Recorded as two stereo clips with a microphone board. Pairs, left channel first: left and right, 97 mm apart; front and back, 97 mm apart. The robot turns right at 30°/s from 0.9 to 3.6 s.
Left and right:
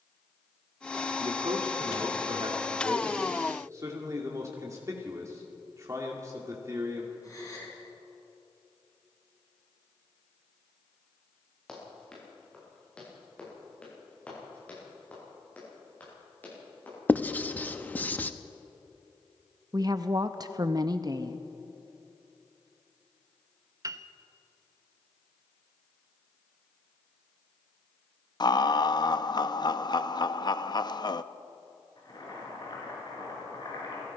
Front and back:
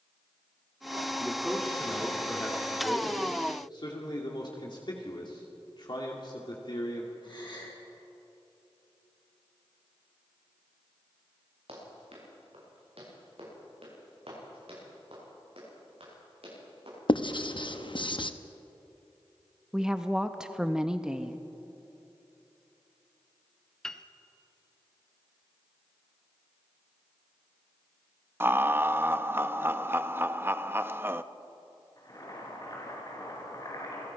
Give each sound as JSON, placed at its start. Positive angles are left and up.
{"t": 1.2, "sound": "a man speaking", "azimuth_deg": -105, "distance_m": 2.5}
{"t": 7.2, "sound": "a gasp", "azimuth_deg": 35, "distance_m": 6.0}
{"t": 11.7, "sound": "running footsteps", "azimuth_deg": 175, "distance_m": 9.0}
{"t": 17.1, "sound": "writing", "azimuth_deg": 20, "distance_m": 0.8}
{"t": 19.7, "sound": "a woman speaking", "azimuth_deg": -100, "distance_m": 0.7}
{"t": 23.8, "sound": "a piano", "azimuth_deg": -80, "distance_m": 0.8}
{"t": 28.4, "sound": "laughter", "azimuth_deg": 115, "distance_m": 0.7}
{"t": 32.0, "sound": "boiling", "azimuth_deg": 50, "distance_m": 6.0}